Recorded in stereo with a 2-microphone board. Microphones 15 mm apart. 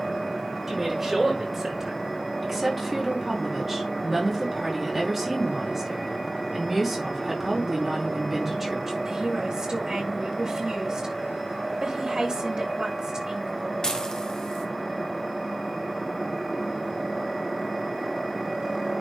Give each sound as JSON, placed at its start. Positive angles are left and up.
{"t": 0.7, "sound": "a woman speaking", "side_deg": -15, "distance_m": 7.0}
{"t": 2.4, "sound": "a woman speaking", "side_deg": -10, "distance_m": 6.0}
{"t": 9.1, "sound": "a woman speaking", "side_deg": -50, "distance_m": 6.0}
{"t": 13.8, "sound": "dishes clattering", "side_deg": 50, "distance_m": 1.8}